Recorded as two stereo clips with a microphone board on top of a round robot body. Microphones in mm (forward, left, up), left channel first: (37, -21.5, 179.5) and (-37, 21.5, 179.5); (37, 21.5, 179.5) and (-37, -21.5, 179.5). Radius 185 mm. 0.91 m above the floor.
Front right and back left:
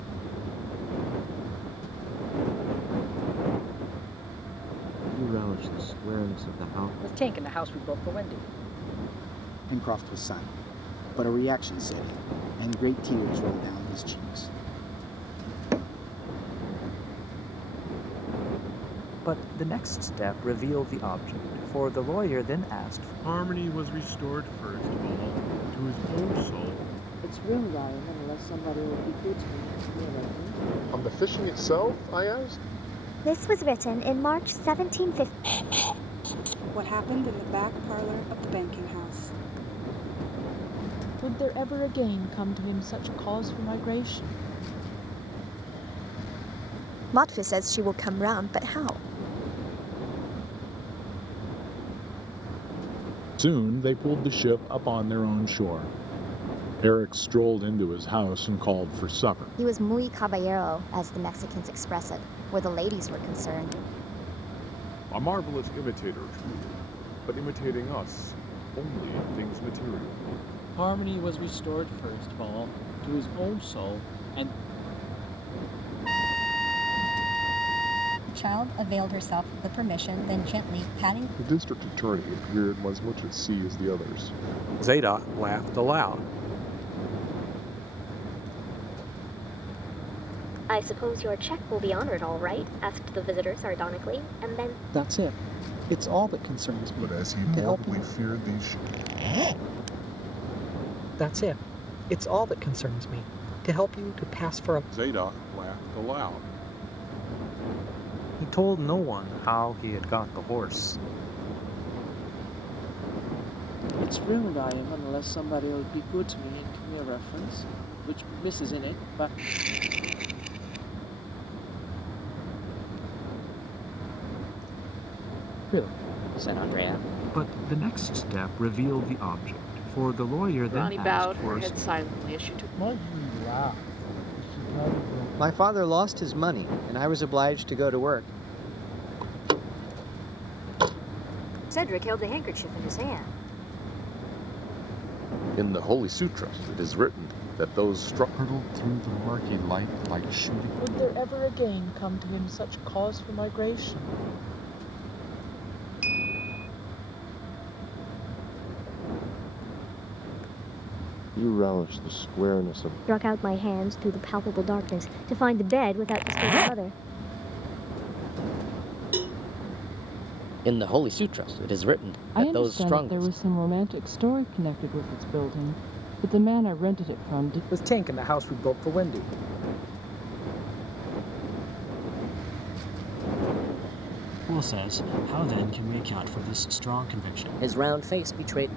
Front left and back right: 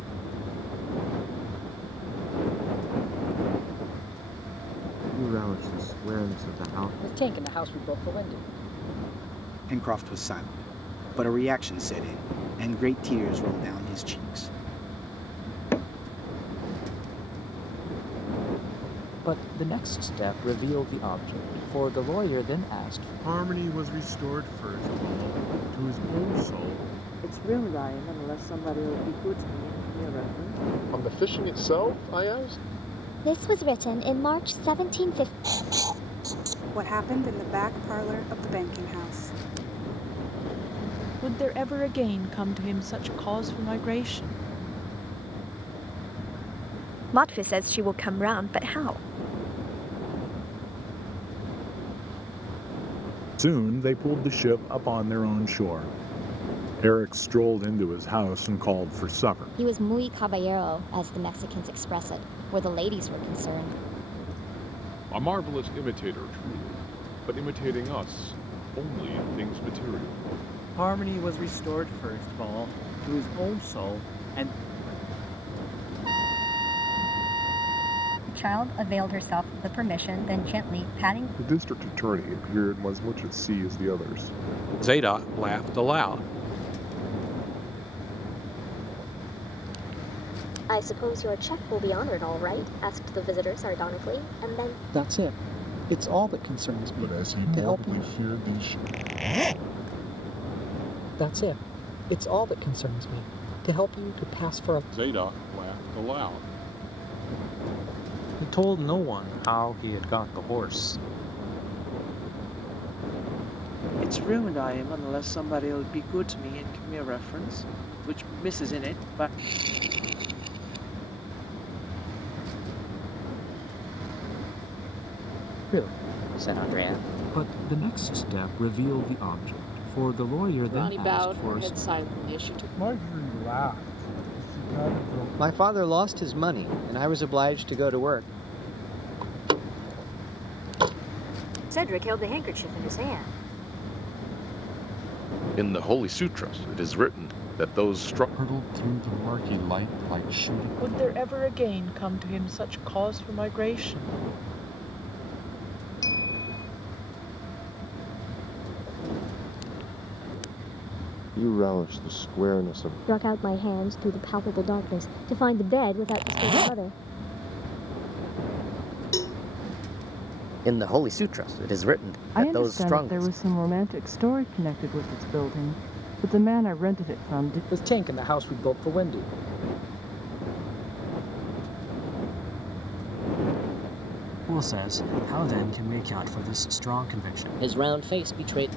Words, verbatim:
You relish the squareness of the house? I was taking the house we bought for Wendy. Pencroft was silent, but a reaction set in, and great tears rolled down his cheeks. But the next step revealed the object, for the lawyer then asked, Harmony was restored first of all to his own soul. It's ruined, I am, unless somebody will be good to me and hear of me. On the fishing itself, I asked? This was written in March seventeen fifty. What happened in the back parlor of the banking house. Would there ever again come to him such cause for migration? Lotfi says she will come round, but how? Soon they pulled the ship up on their own shore. Eric strolled into his house and called for supper. He was muy caballero, as the Mexicans express it, where the ladies were concerned. A marvelous imitator, truly, but imitating us only in things material. Harmony was restored first of all to his own soul, and the child availed herself of the permission, then gently patting. The district attorney appeared as much at sea as the others. Zadok laughed aloud. I suppose your check will be honored, all right? Asked the visitor sardonically, and then... That's it. It's all that concerns me. But as he mortally feared these sh- That's it. It's all that concerns me. To help you to pass for a... Zadok laughed aloud. He told no one how he had got the horse. It's ruined, I am, unless somebody will be good to me and give me a reference, which misses in it, but... Really? Said Andrea. But the next step revealed the object, for the lawyer then Ronnie asked bowed for... Ronnie bowed her head silently as she took... Marjorie laughed. My father lost his money, and I was obliged to go to work. Cedric held the handkerchief in his hand. In the Holy Sutras, it is written that those struck hurtled through the murky light like shooting. Would there ever again come to him such cause for migration? You relish the squareness of... Struck out my hands through the palpable darkness to find the bed without disturbing mother. In the Holy Sutras, it is written that I those strong... there was some romantic story connected with its building, but the man I rented it from did... was Tank in the house we built for Wendy. Will says, how then can we account for this strong conviction? His round face betrayed...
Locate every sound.
5.1 s a man speaking: 155° left
7.0 s a man speaking: 50° left
9.7 s a man speaking: 65° right
15.7 s hammering: 95° left
19.2 s a man speaking: 25° left
23.2 s a man speaking: 95° right
27.2 s a woman speaking: 35° right
30.9 s a man speaking: 10° left
33.2 s a woman speaking: 30° left
35.4 s writing: 105° right
36.8 s a woman speaking: 155° left
41.2 s a woman speaking: 60° right
47.1 s a woman speaking: 145° left
53.4 s a man speaking: 160° left
59.6 s a woman speaking: 155° right
65.1 s a man speaking: 80° right
70.8 s a man speaking: 35° right
76.0 s a trumpet: 115° right
78.3 s a woman speaking: 140° left
81.4 s a man speaking: 160° left
84.8 s a man speaking: 110° left
90.7 s a woman speaking: 75° left
94.9 s a man speaking: straight behind
97.0 s a man speaking: 165° right
98.9 s a zipper: 115° left
101.2 s a man speaking: 55° left
104.9 s a man speaking: 165° right
108.4 s a man speaking: 10° left
114.0 s a woman speaking: 50° right
119.4 s a whoosh: 130° right
125.7 s a man speaking: 5° right
127.3 s a man speaking: 50° left
130.7 s a woman speaking: 135° right
132.8 s a man speaking: 25° right
135.4 s a man speaking: 175° right
139.2 s a door slam: straight behind
141.7 s a woman speaking: 90° right
145.6 s a man speaking: 120° left
148.4 s a man speaking: 175° right
150.8 s a woman speaking: 70° right
156.0 s a clink: 75° left
161.4 s a man speaking: 5° right
163.1 s a woman speaking: 65° left
166.1 s a zipper: 140° right
169.1 s a cowbell: 85° left
170.7 s a man speaking: 160° left
172.3 s a woman speaking: 150° left
177.7 s a man speaking: 10° left
184.5 s a man speaking: 165° left
187.6 s a man speaking: 160° right